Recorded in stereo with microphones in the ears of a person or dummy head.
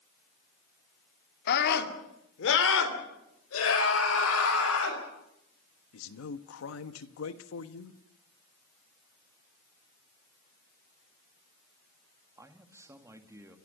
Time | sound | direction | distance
1.5 | a scream | 60° left (ahead or behind) | 2 m
5.9 | a man speaking | 75° left (ahead or behind) | 1.2 m
12.4 | a man speaking | 15° right (ahead or behind) | 1.6 m